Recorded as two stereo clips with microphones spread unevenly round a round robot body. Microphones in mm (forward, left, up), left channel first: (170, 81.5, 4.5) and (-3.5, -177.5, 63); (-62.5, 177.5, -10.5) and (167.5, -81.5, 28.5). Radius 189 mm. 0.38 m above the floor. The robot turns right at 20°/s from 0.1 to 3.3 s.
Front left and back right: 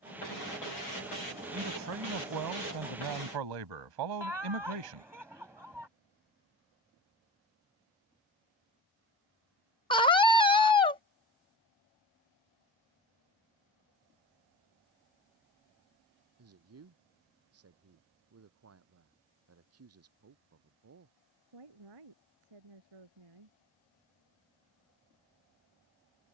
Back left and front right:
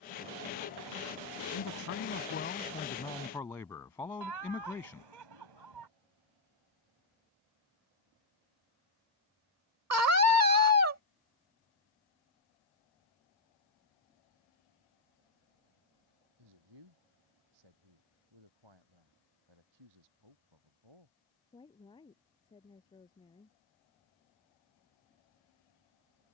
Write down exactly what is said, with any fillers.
In the trade of wealth and demand for labor followed immigration. "Is it you?" said he, with a quiet laugh, "that accuses Pope of a bull?" "Quite right," said Nurse Rosemary.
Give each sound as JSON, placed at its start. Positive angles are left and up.
{"t": 1.5, "sound": "a man speaking", "azimuth_deg": 180}
{"t": 4.2, "sound": "laughter", "azimuth_deg": -35}
{"t": 9.9, "sound": "a scream", "azimuth_deg": -5}
{"t": 16.4, "sound": "a man speaking", "azimuth_deg": -80}
{"t": 21.5, "sound": "a woman speaking", "azimuth_deg": -150}